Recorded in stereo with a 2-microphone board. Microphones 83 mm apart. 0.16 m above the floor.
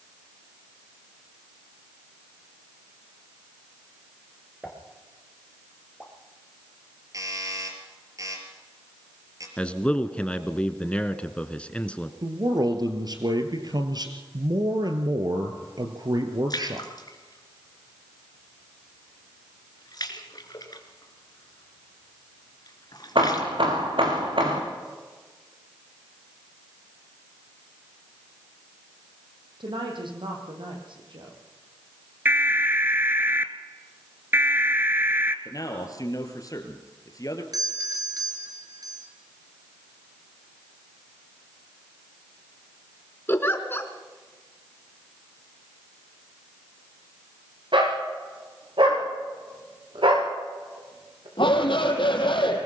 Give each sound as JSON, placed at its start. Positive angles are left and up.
{"t": 4.6, "sound": "a pop", "side_deg": -10, "distance_m": 6.0}
{"t": 7.1, "sound": "a doorbell", "side_deg": -45, "distance_m": 4.5}
{"t": 9.6, "sound": "a man speaking", "side_deg": 15, "distance_m": 1.5}
{"t": 12.2, "sound": "a man speaking", "side_deg": -50, "distance_m": 3.0}
{"t": 16.5, "sound": "a splash", "side_deg": 50, "distance_m": 2.5}
{"t": 23.1, "sound": "hammering", "side_deg": -80, "distance_m": 5.5}
{"t": 29.6, "sound": "a woman speaking", "side_deg": -75, "distance_m": 6.0}
{"t": 32.2, "sound": "an alarm", "side_deg": -25, "distance_m": 1.5}
{"t": 35.5, "sound": "a man speaking", "side_deg": 45, "distance_m": 3.0}
{"t": 37.5, "sound": "a doorbell", "side_deg": -50, "distance_m": 3.0}
{"t": 43.3, "sound": "a giggle", "side_deg": 25, "distance_m": 2.5}
{"t": 47.7, "sound": "a dog barking", "side_deg": -75, "distance_m": 8.0}
{"t": 51.4, "sound": "a shout", "side_deg": 75, "distance_m": 5.0}